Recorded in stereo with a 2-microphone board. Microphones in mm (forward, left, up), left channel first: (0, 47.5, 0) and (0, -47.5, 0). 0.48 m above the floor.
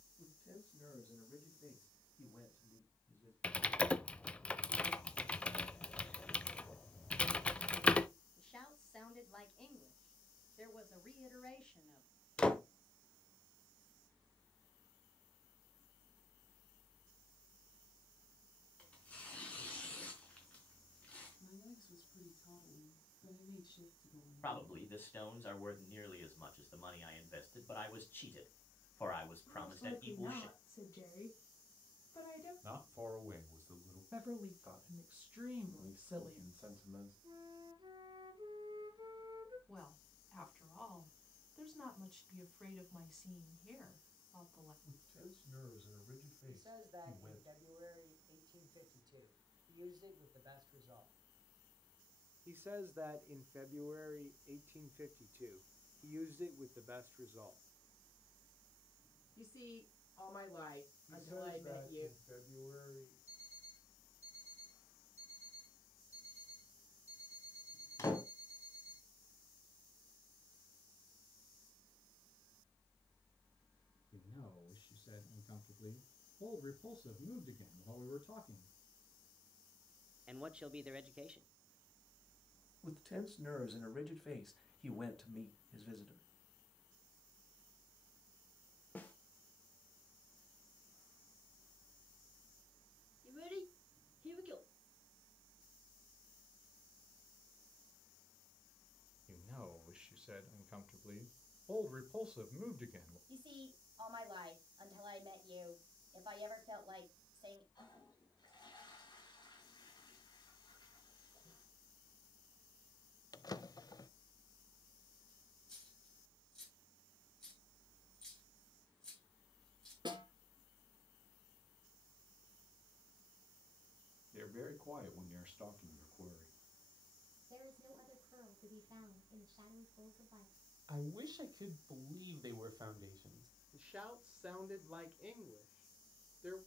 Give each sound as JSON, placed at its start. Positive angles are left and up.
{"t": 0.2, "sound": "a man speaking", "side_deg": 10, "distance_m": 3.5}
{"t": 3.4, "sound": "typing on a keyboard", "side_deg": 15, "distance_m": 0.6}
{"t": 8.4, "sound": "a woman speaking", "side_deg": 10, "distance_m": 3.5}
{"t": 12.4, "sound": "a door slam", "side_deg": 10, "distance_m": 1.1}
{"t": 18.8, "sound": "tearing paper", "side_deg": 15, "distance_m": 4.0}
{"t": 21.4, "sound": "a woman speaking", "side_deg": 50, "distance_m": 6.0}
{"t": 24.4, "sound": "a man speaking", "side_deg": 25, "distance_m": 4.0}
{"t": 29.5, "sound": "a woman speaking", "side_deg": 30, "distance_m": 5.0}
{"t": 32.6, "sound": "a man speaking", "side_deg": -30, "distance_m": 2.5}
{"t": 34.1, "sound": "a woman speaking", "side_deg": -10, "distance_m": 4.5}
{"t": 37.2, "sound": "a flute", "side_deg": -55, "distance_m": 1.9}
{"t": 39.7, "sound": "a woman speaking", "side_deg": 5, "distance_m": 5.0}
{"t": 44.8, "sound": "a man speaking", "side_deg": 10, "distance_m": 7.5}
{"t": 46.5, "sound": "a man speaking", "side_deg": -50, "distance_m": 2.5}
{"t": 52.5, "sound": "a man speaking", "side_deg": -25, "distance_m": 0.9}
{"t": 59.4, "sound": "a woman speaking", "side_deg": 35, "distance_m": 6.0}
{"t": 61.1, "sound": "a man speaking", "side_deg": 30, "distance_m": 3.5}
{"t": 63.3, "sound": "an alarm clock", "side_deg": 30, "distance_m": 5.5}
{"t": 68.0, "sound": "a door slam", "side_deg": 35, "distance_m": 3.0}
{"t": 74.1, "sound": "a man speaking", "side_deg": 55, "distance_m": 5.5}
{"t": 80.3, "sound": "a man speaking", "side_deg": -10, "distance_m": 0.8}
{"t": 82.8, "sound": "a man speaking", "side_deg": 5, "distance_m": 3.0}
{"t": 89.0, "sound": "a snare drum", "side_deg": 20, "distance_m": 1.6}
{"t": 93.2, "sound": "a child speaking", "side_deg": -10, "distance_m": 5.0}
{"t": 99.3, "sound": "a man speaking", "side_deg": -10, "distance_m": 1.9}
{"t": 103.3, "sound": "a woman speaking", "side_deg": -60, "distance_m": 4.0}
{"t": 107.8, "sound": "a toilet flushing", "side_deg": 50, "distance_m": 6.5}
{"t": 113.3, "sound": "a drawer", "side_deg": 45, "distance_m": 0.6}
{"t": 115.7, "sound": "a dropped coin", "side_deg": 10, "distance_m": 6.5}
{"t": 120.0, "sound": "a snare drum", "side_deg": -55, "distance_m": 3.5}
{"t": 124.3, "sound": "a man speaking", "side_deg": -15, "distance_m": 4.5}
{"t": 127.5, "sound": "a woman speaking", "side_deg": -45, "distance_m": 3.5}
{"t": 130.9, "sound": "a man speaking", "side_deg": -50, "distance_m": 2.0}
{"t": 133.7, "sound": "a woman speaking", "side_deg": -10, "distance_m": 1.4}